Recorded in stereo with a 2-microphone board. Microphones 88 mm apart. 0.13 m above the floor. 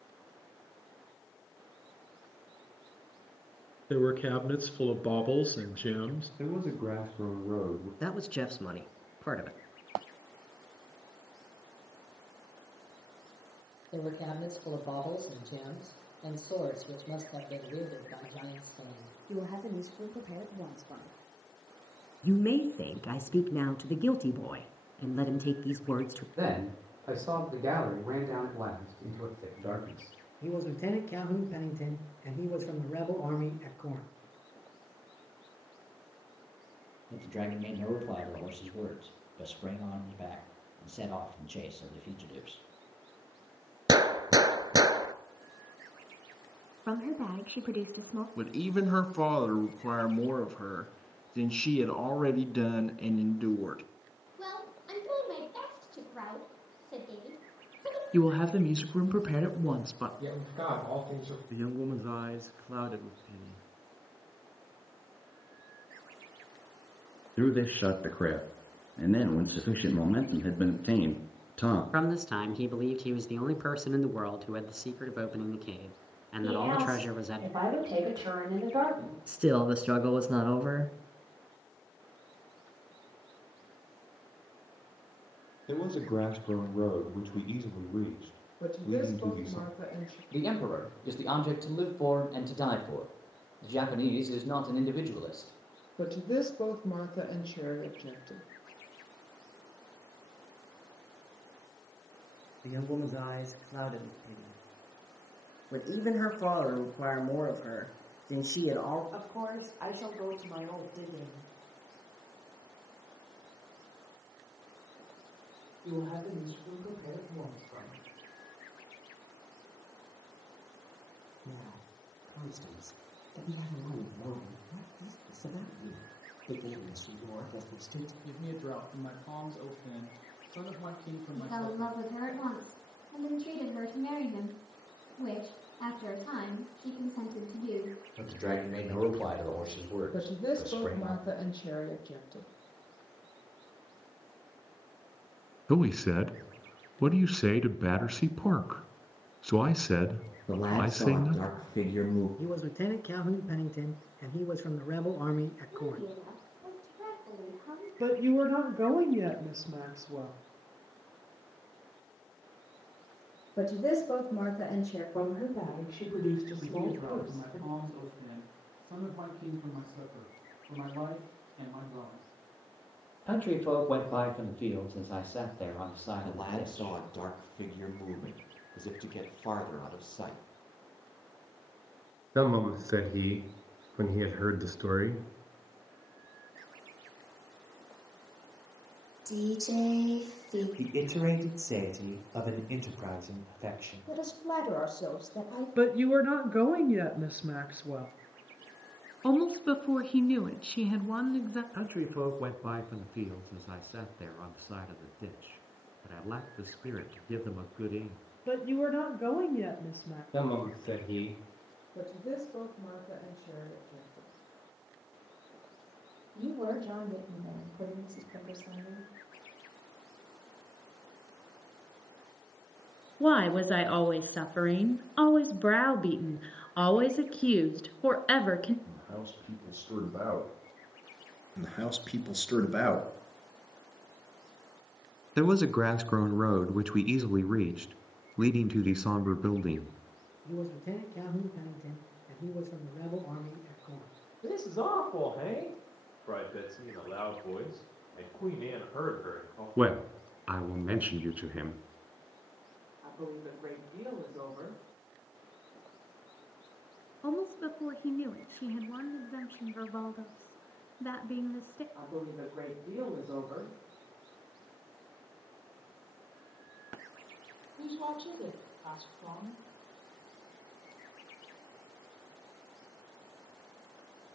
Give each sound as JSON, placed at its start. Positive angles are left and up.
{"t": 3.9, "sound": "a man speaking", "side_deg": 20, "distance_m": 1.4}
{"t": 6.4, "sound": "a man speaking", "side_deg": -15, "distance_m": 2.5}
{"t": 8.0, "sound": "a man speaking", "side_deg": 10, "distance_m": 1.2}
{"t": 13.9, "sound": "a man speaking", "side_deg": 50, "distance_m": 3.5}
{"t": 19.3, "sound": "a woman speaking", "side_deg": -35, "distance_m": 3.0}
{"t": 22.2, "sound": "a woman speaking", "side_deg": 25, "distance_m": 1.3}
{"t": 26.4, "sound": "a man speaking", "side_deg": -30, "distance_m": 6.0}
{"t": 30.4, "sound": "a man speaking", "side_deg": 30, "distance_m": 3.0}
{"t": 37.1, "sound": "a man speaking", "side_deg": 5, "distance_m": 4.0}
{"t": 43.9, "sound": "a gunshot", "side_deg": -50, "distance_m": 0.8}
{"t": 46.9, "sound": "a woman speaking", "side_deg": -15, "distance_m": 1.2}
{"t": 48.4, "sound": "a man speaking", "side_deg": 10, "distance_m": 1.1}
{"t": 54.4, "sound": "a woman speaking", "side_deg": 10, "distance_m": 4.5}
{"t": 58.1, "sound": "a woman speaking", "side_deg": -10, "distance_m": 1.4}
{"t": 60.2, "sound": "a man speaking", "side_deg": -60, "distance_m": 9.0}
{"t": 61.5, "sound": "a man speaking", "side_deg": -30, "distance_m": 1.2}
{"t": 67.4, "sound": "a man speaking", "side_deg": 15, "distance_m": 1.2}
{"t": 71.9, "sound": "a man speaking", "side_deg": -5, "distance_m": 1.3}
{"t": 76.4, "sound": "a woman speaking", "side_deg": -45, "distance_m": 8.5}
{"t": 79.3, "sound": "a man speaking", "side_deg": -15, "distance_m": 1.2}
{"t": 85.7, "sound": "a man speaking", "side_deg": 65, "distance_m": 4.0}
{"t": 88.6, "sound": "a woman speaking", "side_deg": 65, "distance_m": 6.0}
{"t": 90.3, "sound": "a man speaking", "side_deg": 45, "distance_m": 3.5}
{"t": 96.0, "sound": "a woman speaking", "side_deg": 65, "distance_m": 3.0}
{"t": 102.6, "sound": "a man speaking", "side_deg": 35, "distance_m": 3.0}
{"t": 105.7, "sound": "a man speaking", "side_deg": 40, "distance_m": 2.5}
{"t": 109.1, "sound": "a woman speaking", "side_deg": -15, "distance_m": 5.5}
{"t": 115.8, "sound": "a woman speaking", "side_deg": -70, "distance_m": 8.5}
{"t": 121.5, "sound": "a woman speaking", "side_deg": 45, "distance_m": 3.5}
{"t": 128.2, "sound": "a man speaking", "side_deg": 65, "distance_m": 5.5}
{"t": 131.3, "sound": "a woman speaking", "side_deg": 60, "distance_m": 7.0}
{"t": 138.2, "sound": "a man speaking", "side_deg": -10, "distance_m": 6.5}
{"t": 140.1, "sound": "a woman speaking", "side_deg": 50, "distance_m": 4.5}
{"t": 145.7, "sound": "a man speaking", "side_deg": 5, "distance_m": 1.0}
{"t": 150.5, "sound": "a man speaking", "side_deg": 50, "distance_m": 1.9}
{"t": 152.4, "sound": "a man speaking", "side_deg": 30, "distance_m": 1.4}
{"t": 155.7, "sound": "a woman speaking", "side_deg": -35, "distance_m": 6.5}
{"t": 158.0, "sound": "a woman speaking", "side_deg": -35, "distance_m": 2.0}
{"t": 163.6, "sound": "a woman speaking", "side_deg": 40, "distance_m": 4.5}
{"t": 165.1, "sound": "a woman speaking", "side_deg": 45, "distance_m": 5.5}
{"t": 166.6, "sound": "a man speaking", "side_deg": -75, "distance_m": 7.5}
{"t": 173.3, "sound": "a man speaking", "side_deg": 20, "distance_m": 5.0}
{"t": 176.2, "sound": "a man speaking", "side_deg": 60, "distance_m": 3.5}
{"t": 182.3, "sound": "a man speaking", "side_deg": -40, "distance_m": 1.8}
{"t": 189.2, "sound": "a woman speaking", "side_deg": -40, "distance_m": 7.0}
{"t": 190.8, "sound": "a man speaking", "side_deg": -30, "distance_m": 4.0}
{"t": 194.1, "sound": "a woman speaking", "side_deg": 50, "distance_m": 3.5}
{"t": 195.8, "sound": "a woman speaking", "side_deg": -20, "distance_m": 1.7}
{"t": 199.2, "sound": "a woman speaking", "side_deg": 10, "distance_m": 1.2}
{"t": 201.7, "sound": "a man speaking", "side_deg": -25, "distance_m": 1.5}
{"t": 208.5, "sound": "a woman speaking", "side_deg": 25, "distance_m": 2.5}
{"t": 210.3, "sound": "a man speaking", "side_deg": 60, "distance_m": 2.5}
{"t": 211.9, "sound": "a woman speaking", "side_deg": 45, "distance_m": 3.5}
{"t": 216.3, "sound": "a woman speaking", "side_deg": -50, "distance_m": 6.0}
{"t": 223.2, "sound": "a woman speaking", "side_deg": 15, "distance_m": 1.3}
{"t": 228.8, "sound": "a man speaking", "side_deg": -25, "distance_m": 5.5}
{"t": 231.6, "sound": "a man speaking", "side_deg": 0, "distance_m": 2.0}
{"t": 235.4, "sound": "a man speaking", "side_deg": -10, "distance_m": 1.1}
{"t": 240.4, "sound": "a man speaking", "side_deg": 30, "distance_m": 3.0}
{"t": 244.4, "sound": "a man speaking", "side_deg": 50, "distance_m": 5.0}
{"t": 249.8, "sound": "a man speaking", "side_deg": -20, "distance_m": 1.4}
{"t": 253.0, "sound": "a woman speaking", "side_deg": -35, "distance_m": 10.0}
{"t": 257.2, "sound": "a woman speaking", "side_deg": 25, "distance_m": 1.2}
{"t": 261.9, "sound": "a woman speaking", "side_deg": -25, "distance_m": 8.0}
{"t": 267.8, "sound": "a woman speaking", "side_deg": -75, "distance_m": 5.0}